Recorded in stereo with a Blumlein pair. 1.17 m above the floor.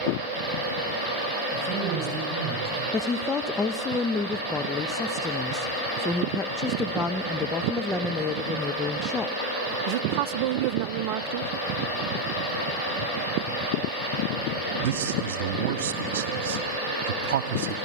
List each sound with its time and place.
1.5 s a man speaking: 20° right, 7.5 m
2.9 s a woman speaking: 15° left, 0.7 m
9.9 s a woman speaking: 40° right, 0.5 m
14.8 s a man speaking: 50° right, 1.7 m